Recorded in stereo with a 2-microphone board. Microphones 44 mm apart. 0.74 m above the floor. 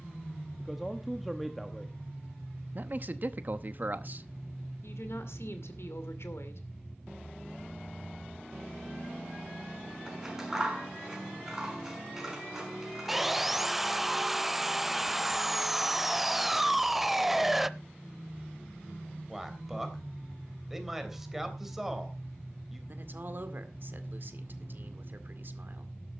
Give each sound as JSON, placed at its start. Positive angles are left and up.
{"t": 0.6, "sound": "a man speaking", "side_deg": -5, "distance_m": 1.0}
{"t": 2.8, "sound": "a man speaking", "side_deg": -45, "distance_m": 0.9}
{"t": 4.8, "sound": "a woman speaking", "side_deg": 70, "distance_m": 2.5}
{"t": 10.1, "sound": "scissors", "side_deg": -10, "distance_m": 5.5}
{"t": 13.1, "sound": "sawing", "side_deg": -5, "distance_m": 0.5}
{"t": 19.3, "sound": "a man speaking", "side_deg": -10, "distance_m": 3.0}
{"t": 22.9, "sound": "a man speaking", "side_deg": -50, "distance_m": 1.8}